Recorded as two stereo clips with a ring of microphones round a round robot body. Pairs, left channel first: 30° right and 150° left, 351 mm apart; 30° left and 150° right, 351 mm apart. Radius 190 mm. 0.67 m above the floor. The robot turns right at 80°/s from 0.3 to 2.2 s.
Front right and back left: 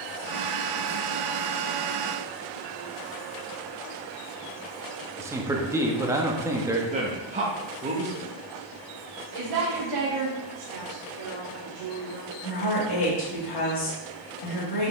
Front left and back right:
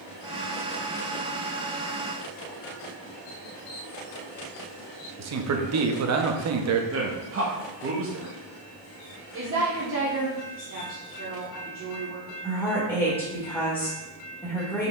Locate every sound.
5.2 s a man speaking: 130° right, 0.9 m
6.9 s a man speaking: 150° right, 1.1 m
9.3 s a woman speaking: 155° left, 1.5 m
12.4 s a woman speaking: 45° right, 2.0 m